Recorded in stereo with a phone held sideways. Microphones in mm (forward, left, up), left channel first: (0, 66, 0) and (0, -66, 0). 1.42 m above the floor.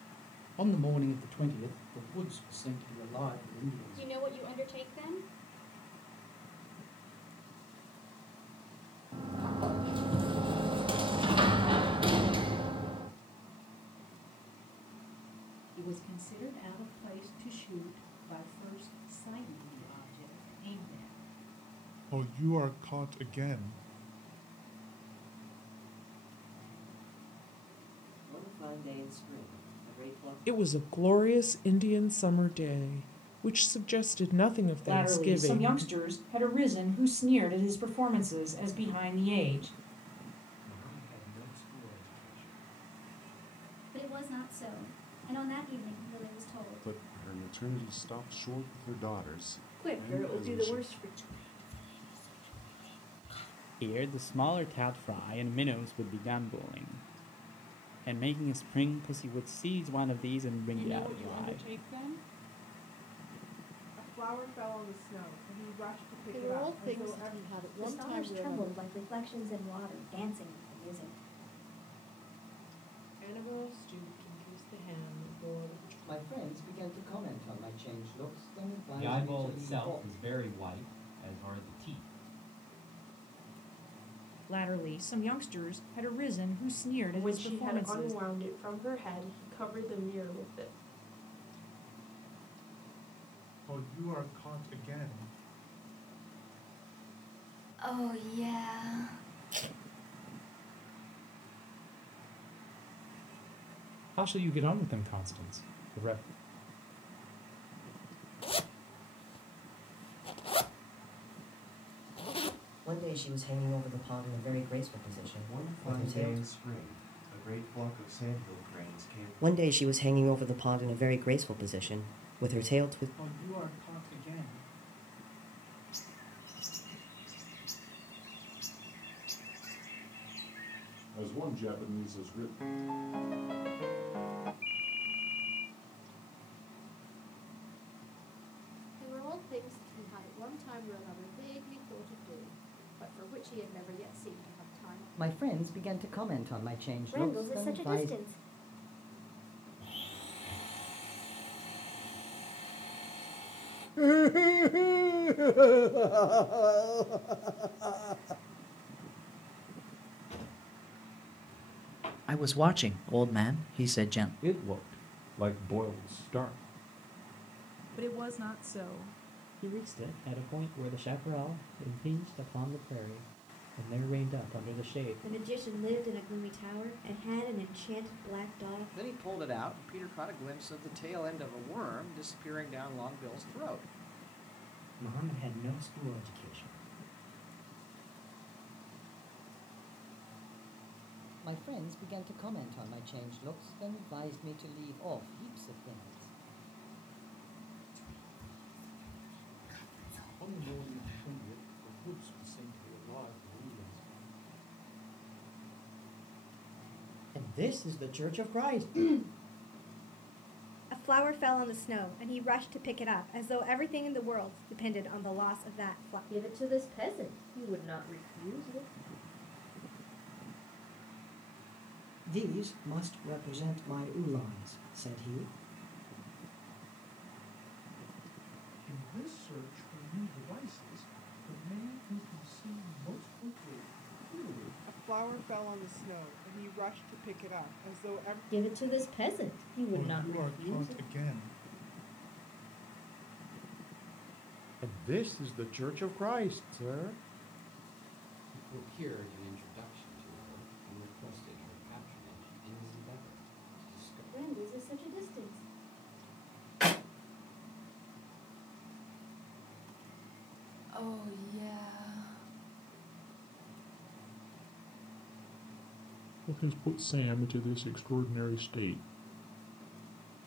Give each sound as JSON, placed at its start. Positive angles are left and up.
{"t": 0.6, "sound": "a man speaking", "side_deg": 70, "distance_m": 0.9}
{"t": 4.0, "sound": "a woman speaking", "side_deg": 50, "distance_m": 1.2}
{"t": 9.1, "sound": "a sliding door", "side_deg": -40, "distance_m": 0.6}
{"t": 15.8, "sound": "a woman speaking", "side_deg": 80, "distance_m": 3.0}
{"t": 22.1, "sound": "a man speaking", "side_deg": -75, "distance_m": 0.6}
{"t": 28.3, "sound": "a man speaking", "side_deg": -45, "distance_m": 3.5}
{"t": 30.5, "sound": "a woman speaking", "side_deg": 75, "distance_m": 0.5}
{"t": 34.9, "sound": "a woman speaking", "side_deg": -55, "distance_m": 1.8}
{"t": 40.6, "sound": "a man speaking", "side_deg": 20, "distance_m": 3.0}
{"t": 43.9, "sound": "a woman speaking", "side_deg": -65, "distance_m": 3.5}
{"t": 46.9, "sound": "a man speaking", "side_deg": 35, "distance_m": 0.7}
{"t": 49.8, "sound": "a woman speaking", "side_deg": 5, "distance_m": 4.0}
{"t": 51.2, "sound": "whispering", "side_deg": 50, "distance_m": 1.0}
{"t": 53.8, "sound": "a man speaking", "side_deg": 65, "distance_m": 0.5}
{"t": 60.7, "sound": "a woman speaking", "side_deg": -50, "distance_m": 1.0}
{"t": 64.0, "sound": "a woman speaking", "side_deg": 25, "distance_m": 1.6}
{"t": 66.3, "sound": "a woman speaking", "side_deg": -65, "distance_m": 0.8}
{"t": 67.8, "sound": "a woman speaking", "side_deg": 5, "distance_m": 3.5}
{"t": 73.2, "sound": "a woman speaking", "side_deg": 85, "distance_m": 1.6}
{"t": 76.0, "sound": "a man speaking", "side_deg": 30, "distance_m": 3.0}
{"t": 79.0, "sound": "a man speaking", "side_deg": -55, "distance_m": 2.0}
{"t": 84.5, "sound": "a woman speaking", "side_deg": 85, "distance_m": 0.8}
{"t": 87.1, "sound": "a woman speaking", "side_deg": 0, "distance_m": 2.5}
{"t": 93.7, "sound": "a man speaking", "side_deg": 15, "distance_m": 4.0}
{"t": 97.8, "sound": "a woman speaking", "side_deg": -5, "distance_m": 2.5}
{"t": 99.5, "sound": "tape being pulled", "side_deg": -80, "distance_m": 0.6}
{"t": 104.2, "sound": "a man speaking", "side_deg": -60, "distance_m": 0.8}
{"t": 108.4, "sound": "a zipper", "side_deg": 45, "distance_m": 0.5}
{"t": 112.8, "sound": "a man speaking", "side_deg": -40, "distance_m": 2.0}
{"t": 115.5, "sound": "a man speaking", "side_deg": 20, "distance_m": 3.5}
{"t": 119.4, "sound": "a man speaking", "side_deg": -85, "distance_m": 0.7}
{"t": 123.2, "sound": "a man speaking", "side_deg": 45, "distance_m": 2.5}
{"t": 125.9, "sound": "a bird", "side_deg": 20, "distance_m": 0.9}
{"t": 131.1, "sound": "a man speaking", "side_deg": -30, "distance_m": 2.5}
{"t": 132.6, "sound": "a piano", "side_deg": -5, "distance_m": 0.8}
{"t": 134.6, "sound": "a ringtone", "side_deg": -15, "distance_m": 1.3}
{"t": 139.0, "sound": "a woman speaking", "side_deg": 0, "distance_m": 2.0}
{"t": 145.2, "sound": "a man speaking", "side_deg": -15, "distance_m": 0.9}
{"t": 147.1, "sound": "a woman speaking", "side_deg": 10, "distance_m": 1.1}
{"t": 149.8, "sound": "a blender", "side_deg": 55, "distance_m": 1.7}
{"t": 154.0, "sound": "laughter", "side_deg": 30, "distance_m": 0.6}
{"t": 160.3, "sound": "a drawer", "side_deg": 55, "distance_m": 1.8}
{"t": 162.3, "sound": "a man speaking", "side_deg": 0, "distance_m": 0.6}
{"t": 164.4, "sound": "a man speaking", "side_deg": -15, "distance_m": 0.8}
{"t": 168.0, "sound": "a woman speaking", "side_deg": -15, "distance_m": 0.6}
{"t": 169.6, "sound": "a man speaking", "side_deg": -70, "distance_m": 0.7}
{"t": 175.2, "sound": "a woman speaking", "side_deg": -70, "distance_m": 1.8}
{"t": 178.9, "sound": "a man speaking", "side_deg": -5, "distance_m": 1.0}
{"t": 185.0, "sound": "a man speaking", "side_deg": -70, "distance_m": 1.4}
{"t": 191.4, "sound": "a man speaking", "side_deg": -40, "distance_m": 0.8}
{"t": 197.9, "sound": "whispering", "side_deg": 10, "distance_m": 4.5}
{"t": 200.4, "sound": "a man speaking", "side_deg": 80, "distance_m": 1.5}
{"t": 207.3, "sound": "a man speaking", "side_deg": -75, "distance_m": 1.4}
{"t": 208.9, "sound": "throat clearing", "side_deg": 55, "distance_m": 1.3}
{"t": 210.9, "sound": "a woman speaking", "side_deg": 80, "distance_m": 0.7}
{"t": 216.3, "sound": "a woman speaking", "side_deg": -5, "distance_m": 1.5}
{"t": 222.3, "sound": "a man speaking", "side_deg": -55, "distance_m": 1.5}
{"t": 228.9, "sound": "a man speaking", "side_deg": 0, "distance_m": 4.5}
{"t": 234.9, "sound": "a woman speaking", "side_deg": -70, "distance_m": 0.5}
{"t": 238.5, "sound": "a woman speaking", "side_deg": 55, "distance_m": 1.2}
{"t": 239.9, "sound": "a man speaking", "side_deg": 85, "distance_m": 0.8}
{"t": 244.8, "sound": "a man speaking", "side_deg": -15, "distance_m": 0.8}
{"t": 248.5, "sound": "a man speaking", "side_deg": -65, "distance_m": 3.5}
{"t": 254.3, "sound": "a woman speaking", "side_deg": -55, "distance_m": 4.0}
{"t": 256.8, "sound": "a clap", "side_deg": 0, "distance_m": 4.0}
{"t": 260.9, "sound": "a woman speaking", "side_deg": -30, "distance_m": 1.6}
{"t": 266.5, "sound": "a man speaking", "side_deg": 40, "distance_m": 0.7}